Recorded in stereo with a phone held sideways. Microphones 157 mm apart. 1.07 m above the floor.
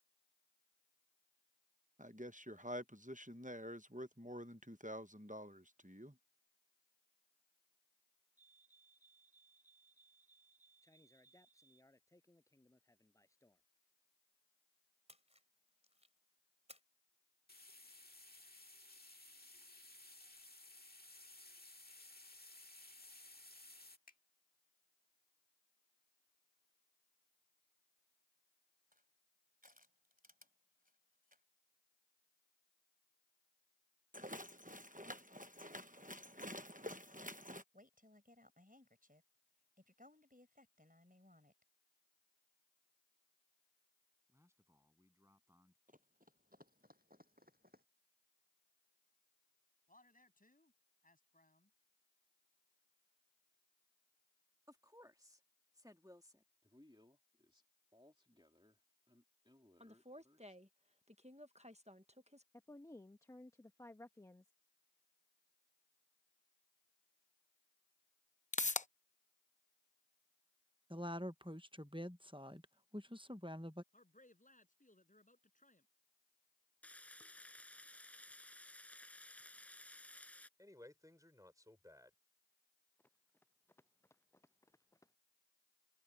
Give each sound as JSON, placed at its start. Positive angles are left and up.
{"t": 2.0, "sound": "a man speaking", "side_deg": -55}
{"t": 8.4, "sound": "a fire alarm", "side_deg": -55}
{"t": 10.8, "sound": "a man speaking", "side_deg": 20}
{"t": 15.1, "sound": "a splash", "side_deg": -45}
{"t": 17.5, "sound": "frying", "side_deg": 75}
{"t": 24.1, "sound": "a finger snap", "side_deg": 65}
{"t": 28.9, "sound": "crushing", "side_deg": -65}
{"t": 34.1, "sound": "a rattle", "side_deg": -55}
{"t": 37.7, "sound": "a woman speaking", "side_deg": -60}
{"t": 44.3, "sound": "a man speaking", "side_deg": -15}
{"t": 45.9, "sound": "running footsteps", "side_deg": -60}
{"t": 49.9, "sound": "a man speaking", "side_deg": 60}
{"t": 54.7, "sound": "a woman speaking", "side_deg": -20}
{"t": 56.6, "sound": "a man speaking", "side_deg": -35}
{"t": 59.8, "sound": "a woman speaking", "side_deg": -45}
{"t": 62.5, "sound": "a woman speaking", "side_deg": 20}
{"t": 68.5, "sound": "a pop", "side_deg": 50}
{"t": 70.9, "sound": "a woman speaking", "side_deg": -30}
{"t": 73.9, "sound": "a man speaking", "side_deg": 55}
{"t": 76.8, "sound": "frying", "side_deg": 10}
{"t": 80.6, "sound": "a man speaking", "side_deg": -20}
{"t": 83.0, "sound": "running footsteps", "side_deg": 10}